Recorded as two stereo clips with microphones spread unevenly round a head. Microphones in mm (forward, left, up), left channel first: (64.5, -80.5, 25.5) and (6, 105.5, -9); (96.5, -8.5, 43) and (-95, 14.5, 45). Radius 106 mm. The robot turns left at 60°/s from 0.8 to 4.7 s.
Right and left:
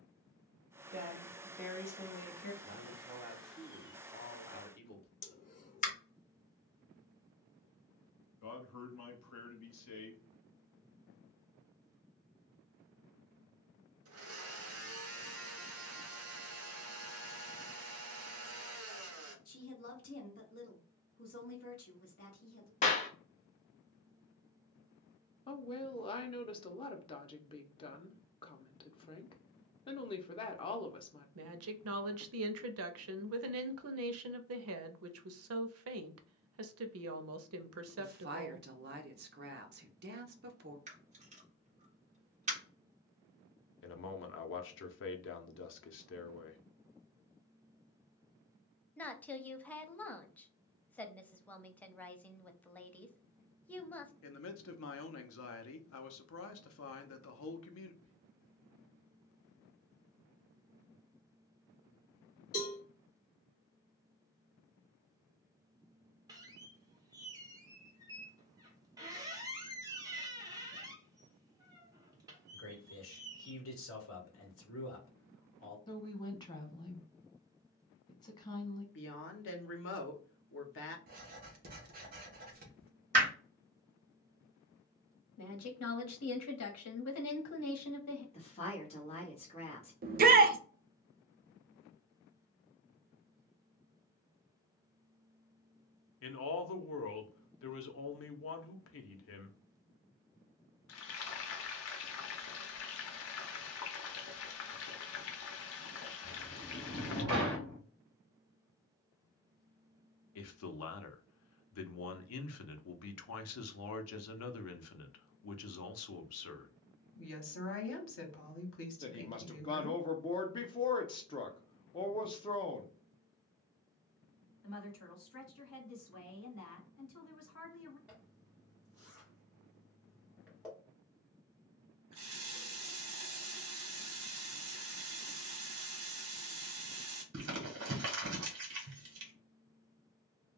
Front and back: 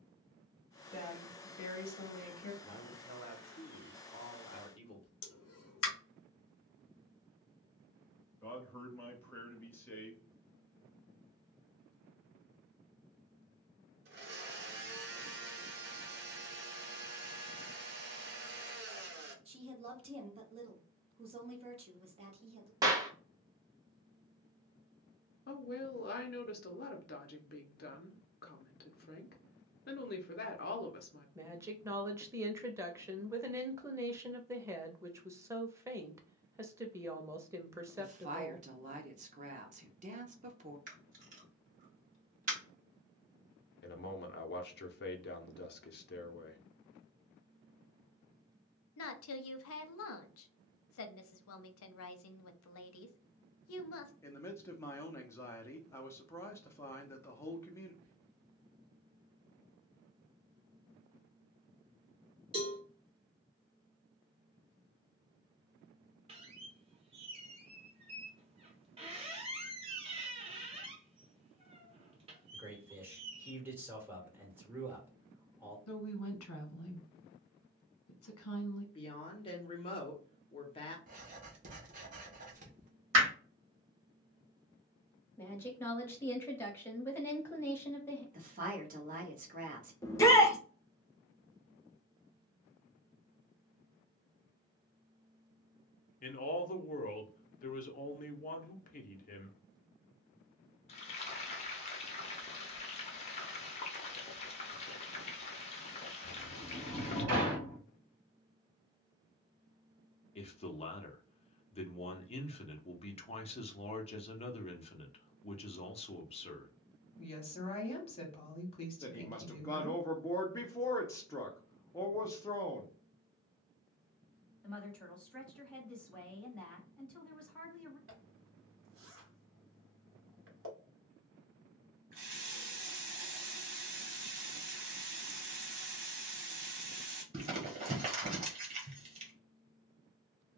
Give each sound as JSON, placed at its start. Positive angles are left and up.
{"t": 0.9, "sound": "a woman speaking", "azimuth_deg": 60, "distance_m": 1.5}
{"t": 2.6, "sound": "a man speaking", "azimuth_deg": 60, "distance_m": 0.8}
{"t": 5.2, "sound": "a pop", "azimuth_deg": -25, "distance_m": 0.7}
{"t": 8.4, "sound": "a man speaking", "azimuth_deg": -85, "distance_m": 0.9}
{"t": 14.1, "sound": "a blender", "azimuth_deg": 135, "distance_m": 0.8}
{"t": 19.4, "sound": "a woman speaking", "azimuth_deg": -125, "distance_m": 1.0}
{"t": 22.8, "sound": "a clap", "azimuth_deg": -115, "distance_m": 0.6}
{"t": 25.5, "sound": "a woman speaking", "azimuth_deg": -30, "distance_m": 0.6}
{"t": 31.4, "sound": "a woman speaking", "azimuth_deg": 95, "distance_m": 0.5}
{"t": 38.0, "sound": "a woman speaking", "azimuth_deg": 135, "distance_m": 0.5}
{"t": 40.9, "sound": "a camera shutter", "azimuth_deg": 155, "distance_m": 0.8}
{"t": 43.8, "sound": "a man speaking", "azimuth_deg": -45, "distance_m": 0.6}
{"t": 49.0, "sound": "a woman speaking", "azimuth_deg": 10, "distance_m": 0.6}
{"t": 54.2, "sound": "a man speaking", "azimuth_deg": -85, "distance_m": 0.6}
{"t": 58.0, "sound": "whispering", "azimuth_deg": 170, "distance_m": 0.9}
{"t": 62.5, "sound": "a cowbell", "azimuth_deg": -130, "distance_m": 1.1}
{"t": 66.3, "sound": "a squeak", "azimuth_deg": 180, "distance_m": 0.5}
{"t": 72.5, "sound": "a man speaking", "azimuth_deg": -105, "distance_m": 1.2}
{"t": 75.9, "sound": "a woman speaking", "azimuth_deg": -10, "distance_m": 1.0}
{"t": 79.0, "sound": "a woman speaking", "azimuth_deg": -70, "distance_m": 0.8}
{"t": 81.1, "sound": "writing", "azimuth_deg": 145, "distance_m": 0.6}
{"t": 83.1, "sound": "hammering", "azimuth_deg": 170, "distance_m": 1.2}
{"t": 85.4, "sound": "a woman speaking", "azimuth_deg": -85, "distance_m": 1.1}
{"t": 88.3, "sound": "a woman speaking", "azimuth_deg": -135, "distance_m": 0.9}
{"t": 90.0, "sound": "a shout", "azimuth_deg": 65, "distance_m": 0.5}
{"t": 96.2, "sound": "a man speaking", "azimuth_deg": -55, "distance_m": 0.7}
{"t": 100.9, "sound": "frying", "azimuth_deg": -65, "distance_m": 0.7}
{"t": 106.2, "sound": "a sliding door", "azimuth_deg": -175, "distance_m": 1.6}
{"t": 110.3, "sound": "a man speaking", "azimuth_deg": -65, "distance_m": 0.6}
{"t": 117.2, "sound": "a woman speaking", "azimuth_deg": -70, "distance_m": 1.0}
{"t": 119.0, "sound": "a woman speaking", "azimuth_deg": -70, "distance_m": 0.5}
{"t": 124.6, "sound": "a woman speaking", "azimuth_deg": -90, "distance_m": 1.2}
{"t": 128.1, "sound": "a zipper", "azimuth_deg": -165, "distance_m": 1.1}
{"t": 132.1, "sound": "a running tap", "azimuth_deg": 125, "distance_m": 1.1}
{"t": 137.3, "sound": "crumpling", "azimuth_deg": 115, "distance_m": 1.0}